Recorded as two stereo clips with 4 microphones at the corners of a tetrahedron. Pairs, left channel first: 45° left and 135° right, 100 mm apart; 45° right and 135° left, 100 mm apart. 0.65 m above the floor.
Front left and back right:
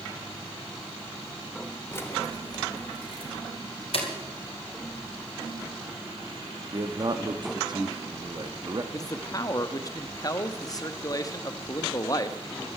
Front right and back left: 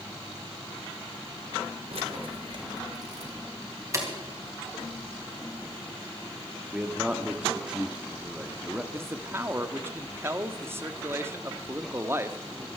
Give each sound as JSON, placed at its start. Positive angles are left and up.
{"t": 1.9, "sound": "keys jangling", "azimuth_deg": 115, "distance_m": 1.6}
{"t": 6.7, "sound": "a man speaking", "azimuth_deg": -145, "distance_m": 1.2}
{"t": 8.9, "sound": "a man speaking", "azimuth_deg": 80, "distance_m": 1.0}